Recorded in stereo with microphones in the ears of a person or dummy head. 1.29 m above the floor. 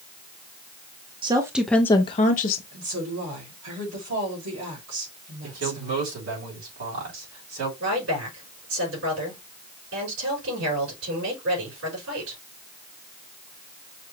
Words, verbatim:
Self depends on consciousness. And so do I. I heard the fall of the axe. He killed sound. most of them with his paws. So ride back, said the brother, and tell King Harold to make ready for the fight.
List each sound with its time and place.
1.2 s a woman speaking: 25° right (ahead or behind), 0.5 m; by 2.6 s 50° left (ahead or behind), 0.7 m
2.7 s a woman speaking: 80° right, 2.5 m
5.4 s a man speaking: 80° right, 3 m
7.8 s a woman speaking: 80° right, 4.5 m